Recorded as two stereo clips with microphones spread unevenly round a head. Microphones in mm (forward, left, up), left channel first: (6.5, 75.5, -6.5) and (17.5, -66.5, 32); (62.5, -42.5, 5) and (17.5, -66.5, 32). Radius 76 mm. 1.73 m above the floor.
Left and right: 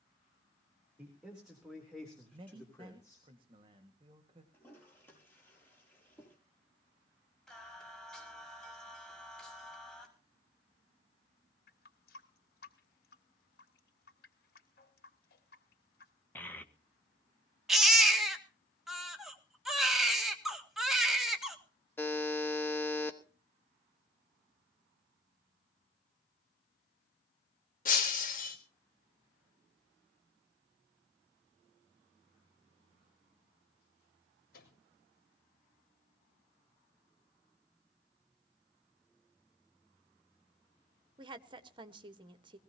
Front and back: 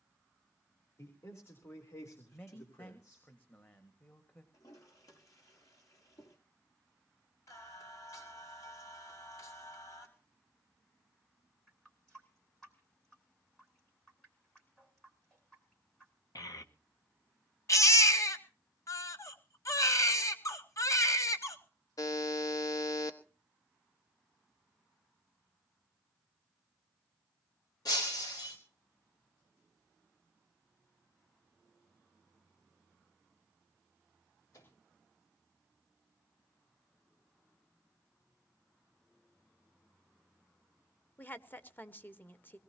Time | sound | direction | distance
1.0 | a man speaking | 5° right | 4 m
2.3 | a man speaking | 30° right | 1.9 m
4.5 | a toilet flushing | 15° left | 6 m
7.5 | singing | 5° left | 5.5 m
11.7 | a running tap | 120° left | 3 m
16.4 | a child speaking | 10° left | 1.6 m
17.7 | a baby crying | straight ahead | 1.8 m
22.0 | a buzzer | 10° left | 1.4 m
27.9 | breaking glass | 60° left | 3.5 m
34.5 | a microwave | 70° left | 6.5 m
41.2 | a woman speaking | 30° right | 1.5 m